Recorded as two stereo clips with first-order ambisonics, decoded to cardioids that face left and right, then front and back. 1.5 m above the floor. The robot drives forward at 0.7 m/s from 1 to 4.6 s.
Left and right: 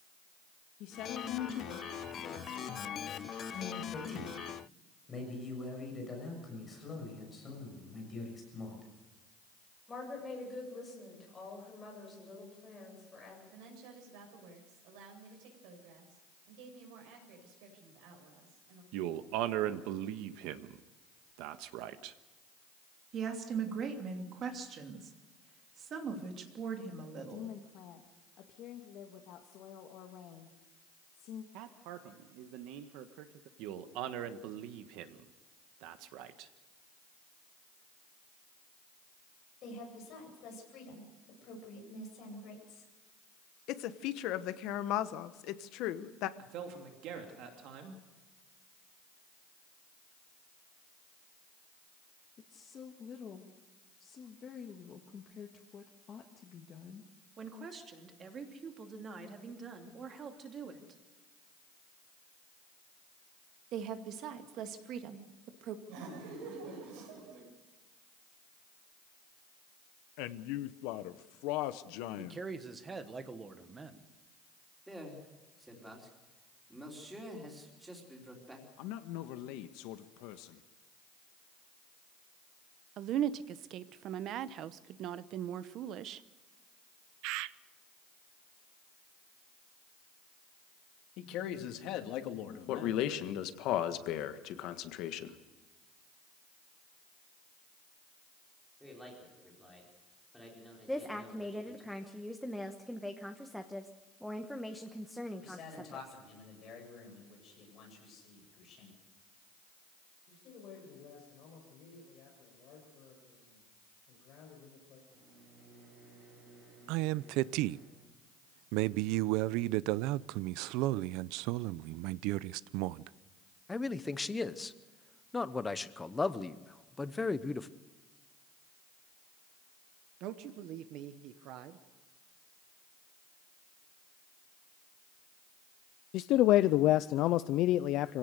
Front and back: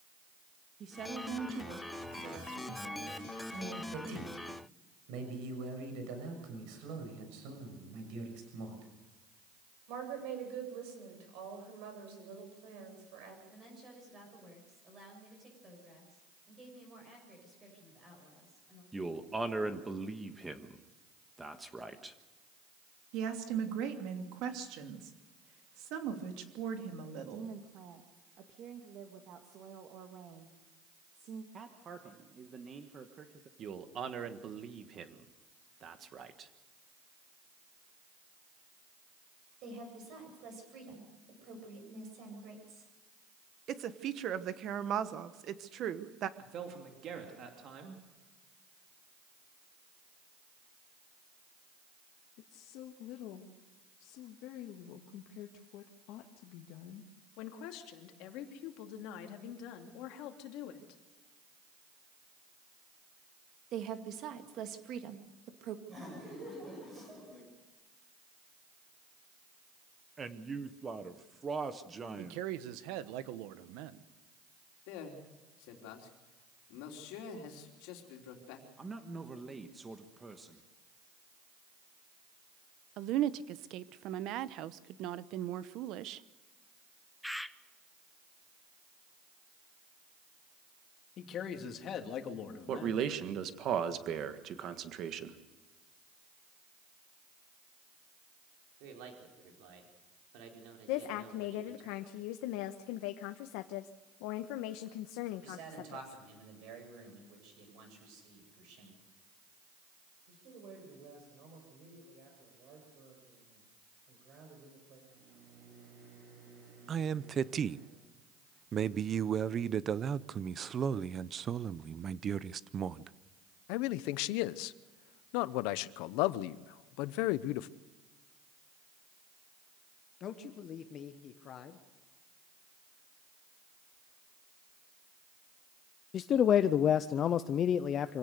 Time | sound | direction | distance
0.8 | a woman speaking | 125° left | 2.5 m
3.5 | a man speaking | 160° left | 5.5 m
9.9 | a woman speaking | 165° left | 8.5 m
13.5 | a woman speaking | 105° right | 6.5 m
18.9 | a man speaking | 95° right | 1.2 m
23.1 | a woman speaking | 145° right | 3 m
27.2 | a woman speaking | 130° left | 1.9 m
31.5 | a man speaking | 115° right | 1.2 m
33.6 | a man speaking | 120° right | 1.6 m
39.6 | a woman speaking | 140° left | 8.5 m
43.7 | a woman speaking | 125° left | 1.2 m
46.4 | a man speaking | 125° right | 2.5 m
52.4 | a woman speaking | 30° left | 1.5 m
57.4 | a woman speaking | 25° right | 2.5 m
63.7 | a woman speaking | 135° right | 2 m
65.9 | laughter | 105° right | 7 m
70.2 | a man speaking | 105° left | 1.0 m
72.2 | a man speaking | 165° right | 1.4 m
74.9 | a man speaking | 5° right | 3.5 m
78.8 | a man speaking | 100° left | 1.2 m
83.0 | a woman speaking | 140° right | 0.9 m
87.2 | a bird | 85° right | 0.6 m
91.2 | a man speaking | 55° left | 2 m
92.7 | a man speaking | 125° left | 1.6 m
98.8 | a man speaking | straight behind | 4.5 m
100.9 | a woman speaking | straight ahead | 1.0 m
105.4 | a man speaking | 150° left | 9 m
110.3 | a man speaking | 140° left | 5.5 m
115.1 | a microwave | 130° right | 8 m
116.9 | a man speaking | 115° right | 0.5 m
123.7 | a man speaking | 10° left | 0.8 m
130.2 | a man speaking | 55° right | 1.2 m
136.1 | a man speaking | 55° left | 0.5 m